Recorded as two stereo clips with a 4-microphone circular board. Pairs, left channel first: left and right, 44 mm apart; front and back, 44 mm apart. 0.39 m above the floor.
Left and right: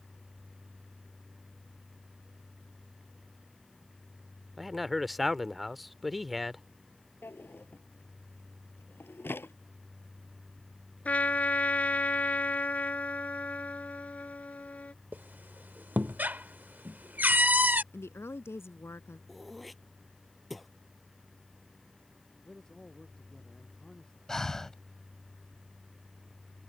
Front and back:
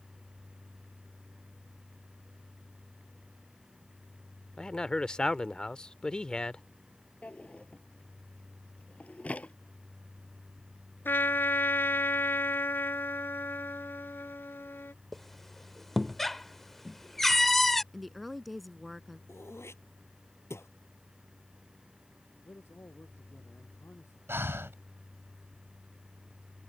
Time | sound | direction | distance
4.6 | a man speaking | 5° right | ?
7.2 | a drawer | 60° left | ?
11.1 | a trumpet | 35° left | ?
15.1 | a squeak | 80° right | ?
17.9 | a woman speaking | 90° left | ?
19.3 | throat clearing | straight ahead | ?
22.4 | a man speaking | 20° left | ?
24.3 | breathing | 170° left | ?